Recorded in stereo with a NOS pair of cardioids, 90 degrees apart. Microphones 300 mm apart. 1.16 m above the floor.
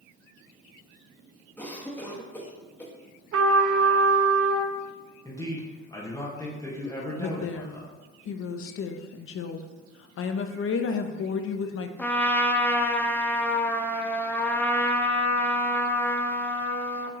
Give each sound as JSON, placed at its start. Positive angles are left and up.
{"t": 1.6, "sound": "a cough", "azimuth_deg": 5, "distance_m": 1.4}
{"t": 3.3, "sound": "a trumpet", "azimuth_deg": -50, "distance_m": 0.8}
{"t": 5.2, "sound": "a man speaking", "azimuth_deg": 10, "distance_m": 1.1}
{"t": 7.2, "sound": "a woman speaking", "azimuth_deg": 45, "distance_m": 0.6}
{"t": 12.0, "sound": "a trumpet", "azimuth_deg": 5, "distance_m": 0.6}